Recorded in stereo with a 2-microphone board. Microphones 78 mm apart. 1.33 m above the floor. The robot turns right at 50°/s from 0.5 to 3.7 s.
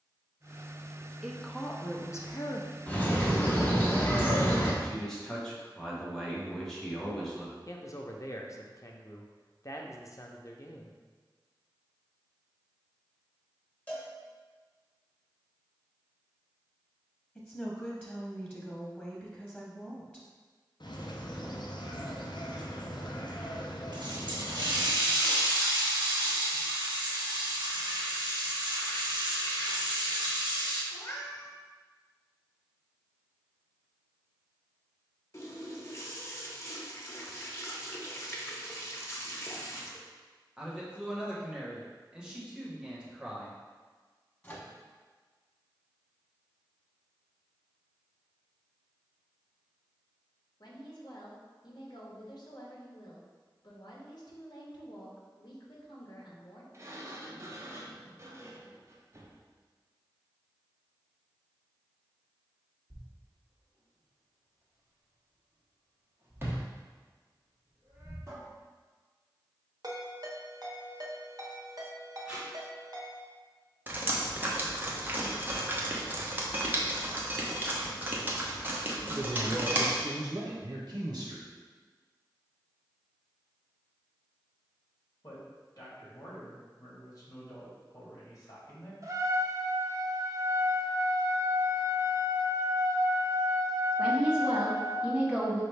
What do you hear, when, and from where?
1.2 s a woman speaking: 5° right, 0.6 m; by 2.8 s 75° left, 0.6 m
2.9 s a bird: 20° left (ahead or behind), 0.8 m; by 4.7 s 25° left (ahead or behind), 0.8 m
4.8 s a man speaking: 5° left (ahead or behind), 1.1 m
7.7 s a man speaking: 40° left (ahead or behind), 0.6 m
13.9 s a cowbell: 20° left (ahead or behind), 1.3 m
17.4 s a woman speaking: 20° left (ahead or behind), 0.7 m
20.8 s a bird: 65° left (ahead or behind), 0.5 m
23.9 s a running tap: 70° right (ahead or behind), 1.3 m
30.9 s a cat meowing: 35° left (ahead or behind), 1.0 m
35.3 s a running tap: 35° left (ahead or behind), 0.8 m
40.6 s a man speaking: 10° right (ahead or behind), 1.2 m
44.4 s a microwave: 25° left (ahead or behind), 0.8 m
50.6 s a woman speaking: 60° left (ahead or behind), 1.1 m
56.7 s a sliding door: 35° right (ahead or behind), 0.7 m
62.9 s a thud: 30° right (ahead or behind), 1.1 m
68.3 s a cupboard door: 35° right (ahead or behind), 1.5 m
69.8 s a ringtone: 50° right (ahead or behind), 0.9 m
72.2 s tape being pulled: 15° right (ahead or behind), 1.3 m
73.9 s dripping: 25° right (ahead or behind), 0.7 m
79.0 s a man speaking: 70° right (ahead or behind), 0.7 m
85.2 s a man speaking: 45° left (ahead or behind), 1.8 m
89.0 s a trumpet: 40° right (ahead or behind), 0.7 m
94.0 s a woman speaking: 15° right (ahead or behind), 1.1 m